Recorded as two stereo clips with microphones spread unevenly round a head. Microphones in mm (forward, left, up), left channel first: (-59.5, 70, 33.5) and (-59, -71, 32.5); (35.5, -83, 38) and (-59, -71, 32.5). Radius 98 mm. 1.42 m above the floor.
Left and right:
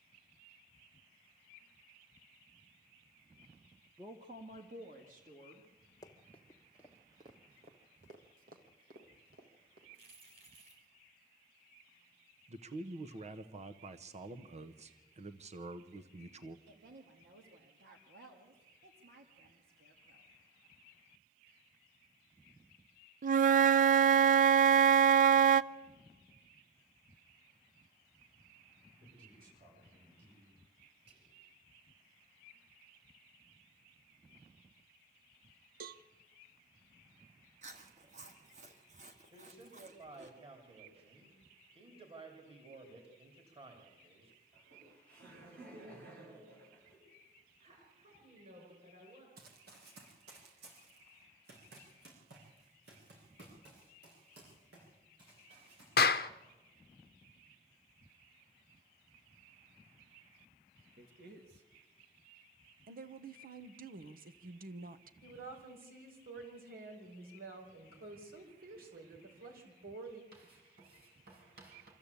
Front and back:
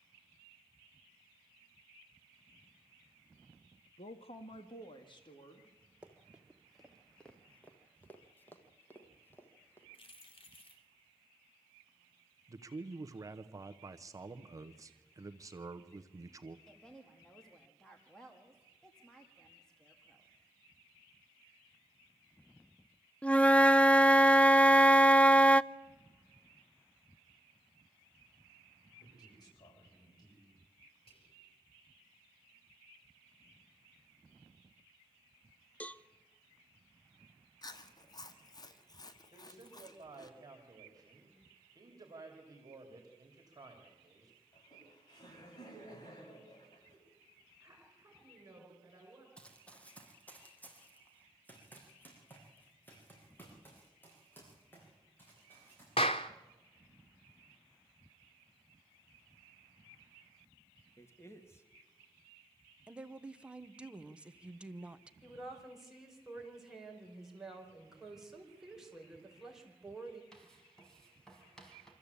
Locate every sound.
4.0 s a woman speaking: 5° right, 0.7 m; by 5.7 s 45° right, 3 m
6.0 s running footsteps: 100° left, 1.5 m; by 9.8 s 70° right, 3.5 m
9.9 s keys jangling: 30° right, 3 m
12.5 s a man speaking: 130° right, 1.1 m
16.7 s a woman speaking: 90° right, 2 m
23.2 s a flute: 85° right, 0.6 m
29.0 s a man speaking: 50° right, 8.5 m
31.1 s whispering: 30° right, 5 m
35.8 s a cowbell: 80° right, 0.7 m
37.6 s chewing: 40° right, 1.3 m
39.3 s a man speaking: 135° right, 3.5 m
44.5 s laughter: 50° right, 9.5 m
47.6 s a woman speaking: 130° right, 6.5 m
49.4 s running footsteps: 85° right, 3 m; by 55.9 s 75° right, 12.5 m
56.0 s a clap: 50° left, 0.6 m
61.0 s a man speaking: 70° right, 1.9 m
62.9 s a woman speaking: 110° right, 1.1 m
65.2 s a woman speaking: 100° right, 5 m
70.3 s writing: 90° right, 5 m